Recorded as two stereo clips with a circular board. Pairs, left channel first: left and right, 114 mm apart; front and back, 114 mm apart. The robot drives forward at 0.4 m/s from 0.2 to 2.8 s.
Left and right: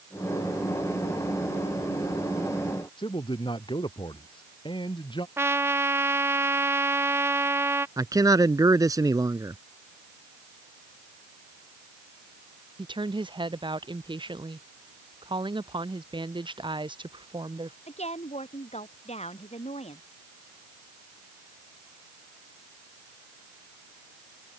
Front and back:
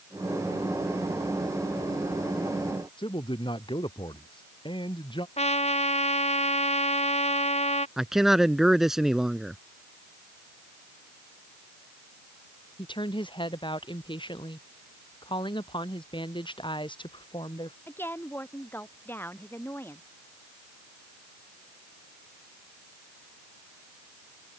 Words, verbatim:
Sybil did not go to parties, and John... I cannot endure this any longer. He turned his head about impatiently, calling upon his bandaged eyes to perform their... Again, Wharton gulped down his annoyance.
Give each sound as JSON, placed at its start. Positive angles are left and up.
{"t": 3.0, "sound": "a man speaking", "azimuth_deg": 45}
{"t": 5.4, "sound": "a trumpet", "azimuth_deg": -20}
{"t": 8.0, "sound": "a man speaking", "azimuth_deg": -95}
{"t": 12.8, "sound": "a woman speaking", "azimuth_deg": -45}
{"t": 17.9, "sound": "a woman speaking", "azimuth_deg": 70}